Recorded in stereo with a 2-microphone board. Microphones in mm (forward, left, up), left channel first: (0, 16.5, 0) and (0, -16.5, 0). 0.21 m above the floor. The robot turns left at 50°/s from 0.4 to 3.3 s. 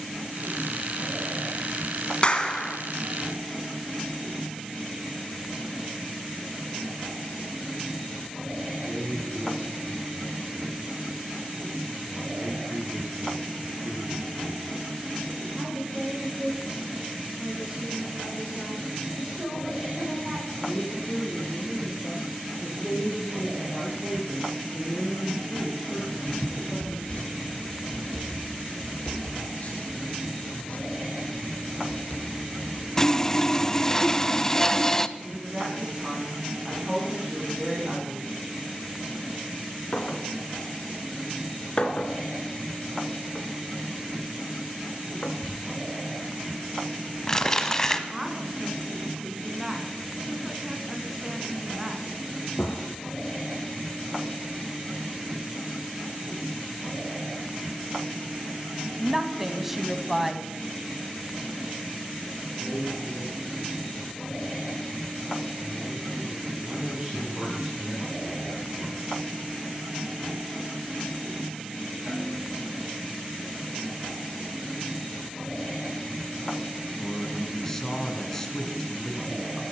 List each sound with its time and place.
2.2 s a clap: 30° left (ahead or behind), 1.4 m; by 2.8 s 10° left (ahead or behind), 1.4 m
8.8 s a man speaking: 70° right (ahead or behind), 4.5 m
15.6 s a woman speaking: 25° right (ahead or behind), 10 m
20.7 s a man speaking: 30° left (ahead or behind), 4 m
26.0 s writing: 55° left (ahead or behind), 3.5 m
33.0 s sawing: 15° left (ahead or behind), 0.5 m
35.2 s a woman speaking: 20° right (ahead or behind), 9 m
39.9 s a clink: 30° left (ahead or behind), 1.5 m
45.4 s crumpling: 15° left (ahead or behind), 1.2 m
48.1 s a woman speaking: 15° right (ahead or behind), 2 m
52.6 s a gunshot: 60° left (ahead or behind), 2.5 m
59.0 s a woman speaking: 10° right (ahead or behind), 1.4 m
62.5 s a man speaking: 25° left (ahead or behind), 6.5 m
66.7 s a man speaking: 35° right (ahead or behind), 6 m
72.1 s a snare drum: 45° right (ahead or behind), 7.5 m
77.0 s a man speaking: 15° left (ahead or behind), 2.5 m